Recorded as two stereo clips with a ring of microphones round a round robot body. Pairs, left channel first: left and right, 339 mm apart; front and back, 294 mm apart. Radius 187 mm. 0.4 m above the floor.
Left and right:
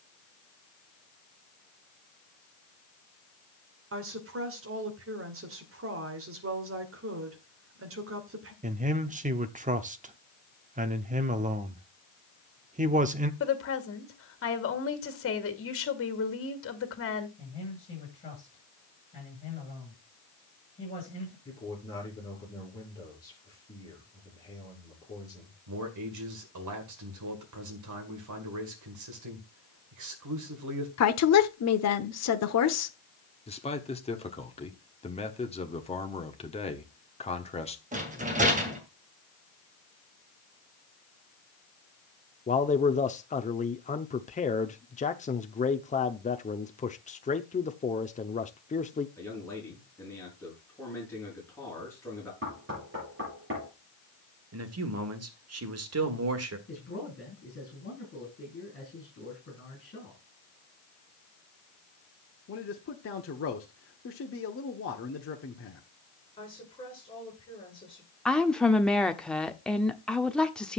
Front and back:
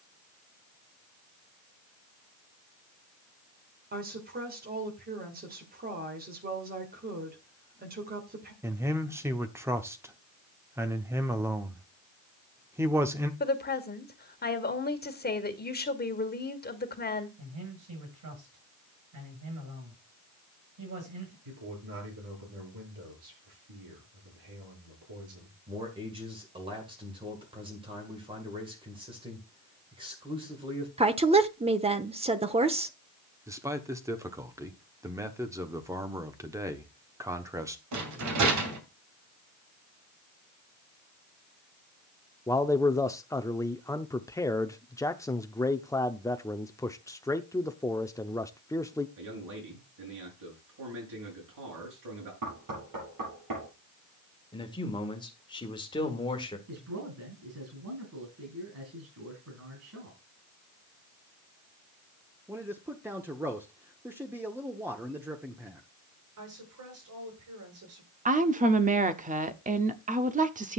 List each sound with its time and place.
3.9 s a woman speaking: 130° right, 2 m
8.6 s a man speaking: 115° right, 0.9 m
13.4 s a woman speaking: 50° left, 2.0 m
17.4 s a man speaking: 160° left, 8.5 m
21.4 s a man speaking: 170° left, 7 m
25.7 s a man speaking: 110° right, 2 m
31.0 s a woman speaking: 115° left, 1.1 m
33.5 s a man speaking: 120° left, 1.3 m
37.9 s a rattle: 160° right, 2.5 m
42.5 s a man speaking: 65° left, 0.8 m
49.2 s a man speaking: 175° left, 7.5 m
52.4 s knocking: 145° right, 6.5 m
54.5 s a man speaking: 70° right, 1.6 m
56.7 s a man speaking: 150° left, 5 m
62.5 s a man speaking: 100° left, 1.2 m
66.4 s a woman speaking: 165° left, 8 m
68.2 s a woman speaking: 175° left, 1.0 m